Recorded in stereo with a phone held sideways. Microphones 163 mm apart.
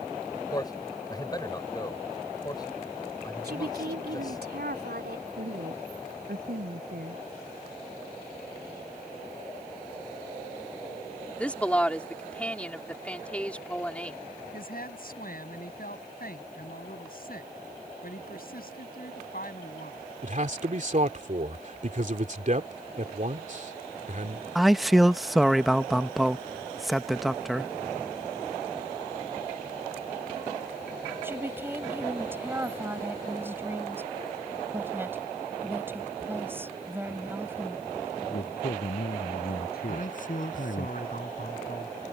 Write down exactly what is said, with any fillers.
Of course, I had better not go. Of course, I had She became even just... terrified. Please, a thing here. This ballade is the companion of the Fantaisie Polonaise. His head swam and he felt faint and a little sick, but he persisted through the final one. It has to be sought for because of its depth at once. And... I feel sorry about Bumpo, said the doctor. She became even terrified at these dreams, but yet they took place very often. I feel sorry about Bumpo.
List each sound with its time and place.
0.5 s a man speaking: 25° left (ahead or behind)
3.4 s a woman speaking: 75° right (ahead or behind)
5.4 s a woman speaking: 65° right (ahead or behind)
11.4 s a woman speaking: 10° left (ahead or behind)
14.5 s a woman speaking: 65° left (ahead or behind)
20.2 s a man speaking: 50° right (ahead or behind)
24.6 s a man speaking: centre (ahead or behind)
31.2 s a woman speaking: 15° right (ahead or behind)
38.2 s a man speaking: 70° left (ahead or behind)
39.9 s a man speaking: 55° left (ahead or behind)